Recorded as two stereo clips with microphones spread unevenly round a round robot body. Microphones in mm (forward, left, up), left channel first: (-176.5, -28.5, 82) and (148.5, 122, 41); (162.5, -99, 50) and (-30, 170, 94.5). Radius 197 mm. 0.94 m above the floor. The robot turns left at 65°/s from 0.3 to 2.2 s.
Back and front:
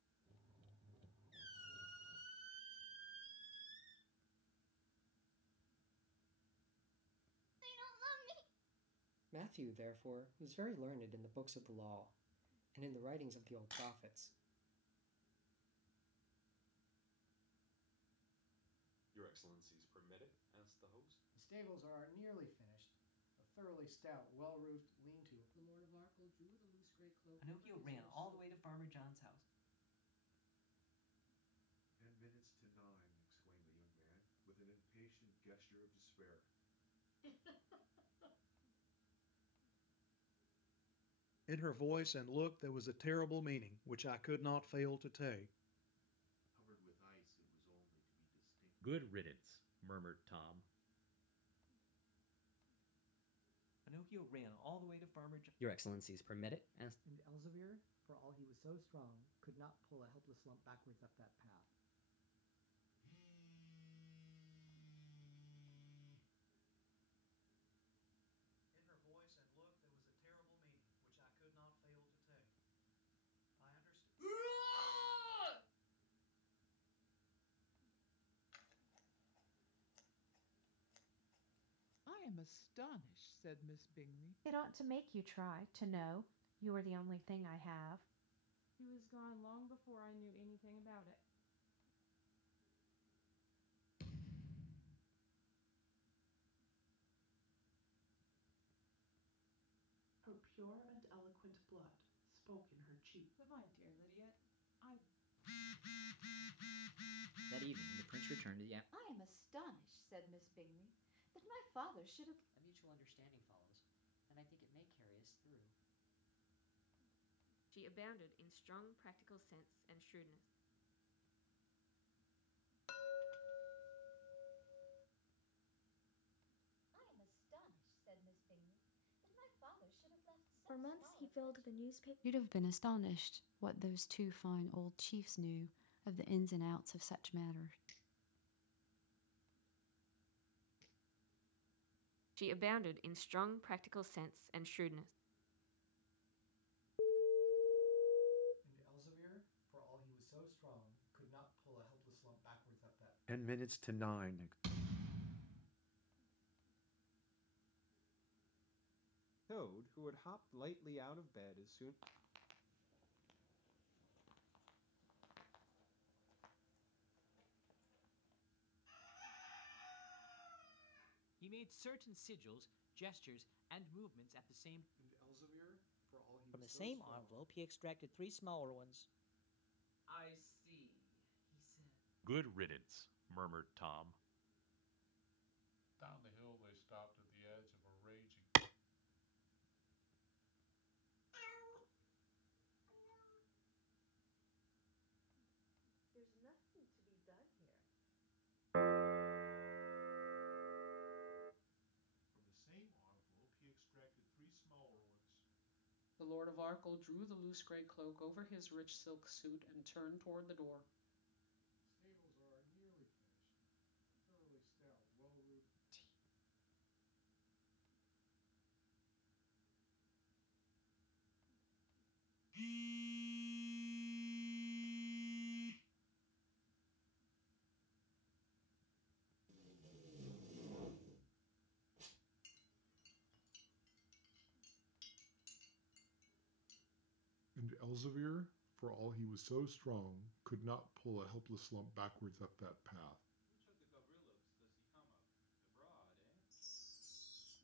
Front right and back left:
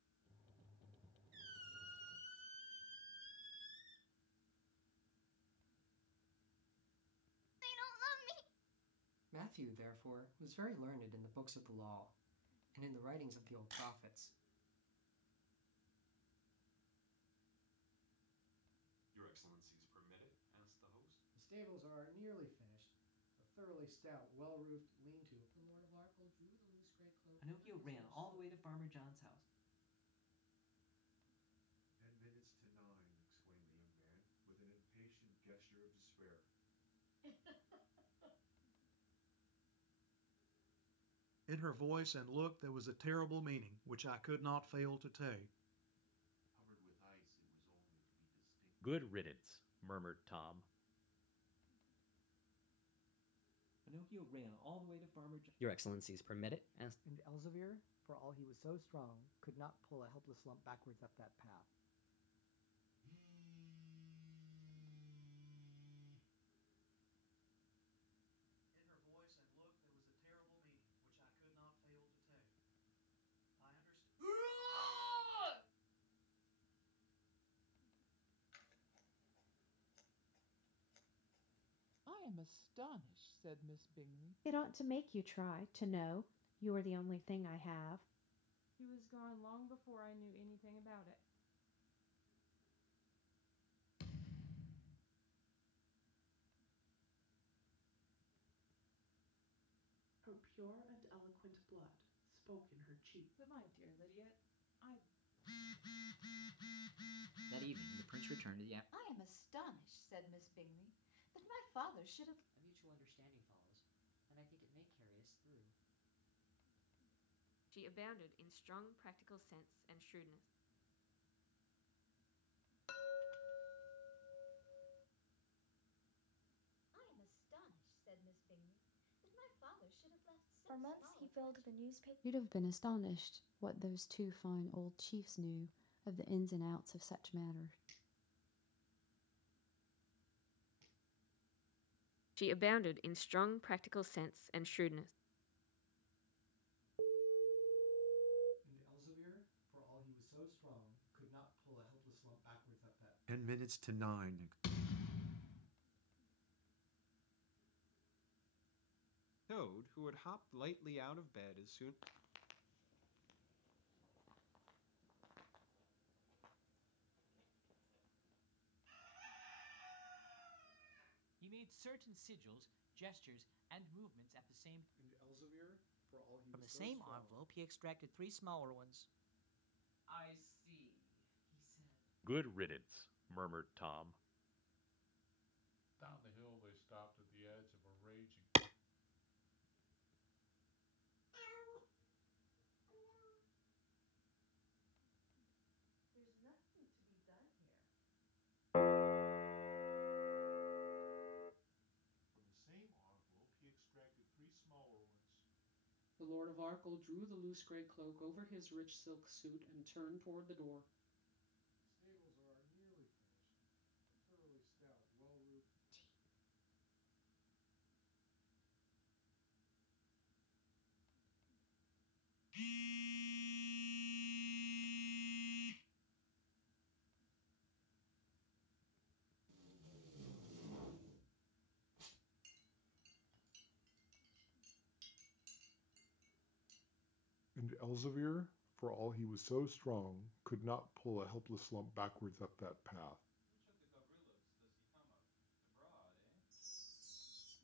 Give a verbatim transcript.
They don't love me. Matthew, therefore, was very learned in the books of the law and in the writings of the old prophets. Your Excellency's permitted? Asked the host. The stables are nearly finished. A thoroughly stout, well-roofed lean-to. The Lord of Arkell drew the loose gray cloak. Pinocchio ran all the way to Farmer John's house. Ten minutes to nine, exclaimed the young man, with an impatient gesture of despair. In her voice and look there was a terrible meaning, which I could not fail to take. Covered with ice, it was only to be distinct. Good riddance, murmured Tom. Pinocchio ran all the way to Farmer John. Your Excellency's permitted? Asked. And Elzevir, for all he was so strong, could not pull a helpless lump backwards up that path. In her voice and look there was a terrible meaning, which I could not fail to take. I understand. I am astonished, said Miss Bingley. It ought to make you try to know you are the only thing I have. He was gone long before I knew anything about it. Her pure and eloquent blood spoke in her cheek. But my dear Lydia, I... That evening the prince returned to the app. I am astonished, said Miss Bingley, that my father should have... A mutual understanding follows, and I think it may carry us through. She abounded in strong practical sense and shrewdness. I am astonished, said Miss Bingley, that my father should have left so... For months he filled the newspaper... You'd have been astonished what those two fine old chiefs knew of the ins and outs of such matters. She abounded in strong practical sense and shrewdness. And Elzevir, for all he was so strong, could not pull a helpless lump backwards up that... Ten minutes to nine. Toad, who had hopped lightly out of bed as soon... He made certain sigils, gestures, and movements at the same... And Elzevir, for all he From was the so same strong. envelope, he extracted three smaller ones. I see, he said. Good riddance, murmured Tom. Down the hill they stopped at the edge of a raging... There's nothing to be done here. From the same envelope, he extracted three smaller ones. The Lord of Arkell drew the loose gray cloak over his rich silk suit and turned toward the door. The stables are nearly finished. Thoroughly stout, well-roofed. And Elzevir, for all he was so strong, could not pull a helpless lump backwards up that path. Which of the gorillas does he come of? The broad, eh?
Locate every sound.
1.3 s a squeak: 115° left, 3 m; by 4.0 s 60° left, 3 m
7.6 s crying: 55° right, 0.8 m
9.3 s a man speaking: 95° left, 2.0 m
13.7 s a camera shutter: 120° left, 7 m
19.1 s a man speaking: 100° left, 4 m
21.4 s a man speaking: 175° left, 2.5 m
25.5 s a woman speaking: 135° left, 9.5 m
27.4 s a man speaking: 145° right, 3.5 m
32.0 s a man speaking: 145° left, 9 m
37.2 s a giggle: 155° left, 3.5 m
41.5 s a man speaking: 145° left, 0.7 m
46.5 s a man speaking: 145° left, 8 m
48.8 s a man speaking: 30° left, 0.8 m
53.9 s a man speaking: 155° right, 1.3 m
55.6 s a man speaking: 95° right, 0.5 m
57.0 s a man speaking: 25° right, 0.7 m
63.0 s a phone buzzing: straight behind, 4 m
68.7 s a man speaking: 160° left, 7.5 m
74.2 s a shout: 140° left, 5.5 m
78.5 s scissors: 120° right, 2.0 m
82.1 s a woman speaking: 165° right, 0.7 m
84.5 s a woman speaking: 10° left, 0.8 m
88.8 s a woman speaking: 100° right, 0.9 m
94.0 s a thud: 95° right, 1.6 m
100.2 s a woman speaking: 75° left, 3 m
103.4 s a woman speaking: 105° right, 2.5 m
105.4 s a phone buzzing: 120° right, 0.6 m
107.5 s a man speaking: 80° left, 1.3 m
108.9 s a woman speaking: 65° right, 3 m
112.5 s a man speaking: 170° left, 3 m
117.7 s a woman speaking: 95° right, 1.1 m
122.9 s a chime: 105° right, 0.6 m
126.9 s a woman speaking: straight ahead, 4.5 m
130.7 s a woman speaking: 145° left, 1.4 m
132.2 s a woman speaking: 125° right, 0.6 m
137.9 s a finger snap: 145° left, 7 m
142.4 s a woman speaking: 5° right, 0.5 m
147.0 s an alarm: 150° left, 0.6 m
148.6 s a man speaking: 170° left, 5.5 m
153.3 s a man speaking: 115° left, 0.8 m
154.6 s a thud: 20° right, 3 m
159.5 s a man speaking: 70° right, 0.7 m
162.0 s footsteps: 10° right, 1.3 m; by 168.4 s 165° right, 3.5 m
168.9 s a bird: 125° left, 3.5 m
171.4 s a man speaking: 155° left, 0.8 m
175.0 s a man speaking: 70° left, 3 m
176.5 s a man speaking: 130° left, 0.6 m
180.1 s a woman speaking: 150° left, 10 m
182.2 s a man speaking: 35° left, 0.6 m
186.0 s a man speaking: 140° right, 3 m
188.6 s a clap: 50° left, 0.7 m
191.3 s a cat meowing: 135° right, 3 m
196.1 s a woman speaking: 115° left, 4 m
198.7 s a piano: straight ahead, 1.0 m
202.3 s a man speaking: 155° left, 5.5 m
206.2 s a woman speaking: 165° right, 2 m
211.8 s a man speaking: 155° left, 6.5 m
215.9 s whispering: 125° right, 1.4 m
222.5 s a phone buzzing: 70° right, 1.5 m
229.5 s tape being pulled: 95° left, 3.5 m
232.4 s a clink: 150° left, 4 m
237.6 s a man speaking: 20° left, 1.0 m
243.5 s a man speaking: 150° left, 8.5 m
246.5 s a chime: 135° left, 9 m